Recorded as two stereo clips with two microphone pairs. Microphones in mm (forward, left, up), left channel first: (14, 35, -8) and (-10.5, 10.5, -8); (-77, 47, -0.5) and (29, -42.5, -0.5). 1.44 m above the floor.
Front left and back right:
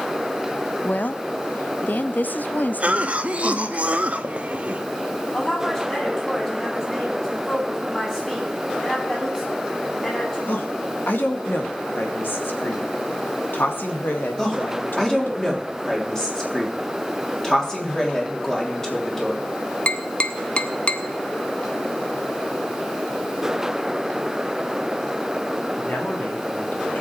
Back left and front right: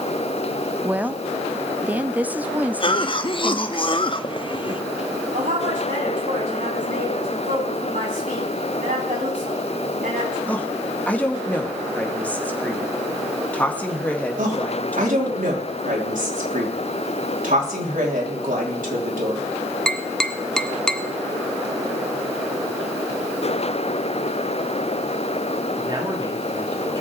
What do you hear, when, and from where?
0.8 s a woman speaking: 40° left, 0.5 m
2.8 s a cough: straight behind, 0.6 m
5.3 s a woman speaking: 25° right, 9.5 m
10.5 s a woman speaking: 60° left, 2.5 m
14.4 s a woman speaking: 30° right, 3.5 m
19.9 s tapping: 60° left, 1.1 m
25.8 s a man speaking: 15° left, 4 m